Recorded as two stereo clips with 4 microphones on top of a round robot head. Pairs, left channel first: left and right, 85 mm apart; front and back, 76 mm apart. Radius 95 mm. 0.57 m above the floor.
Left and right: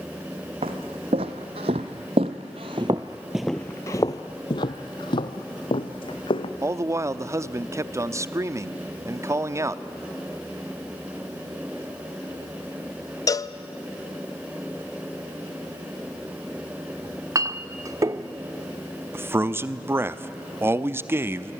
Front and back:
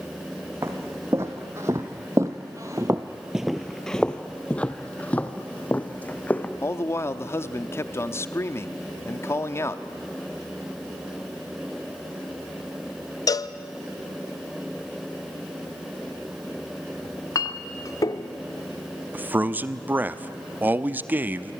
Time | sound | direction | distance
0.6 | footsteps | 115° right | 1.6 m
6.6 | a man speaking | 45° right | 1.0 m
13.3 | a cowbell | 40° left | 0.5 m
17.0 | a clink | 45° right | 1.1 m
19.1 | a man speaking | 130° right | 0.8 m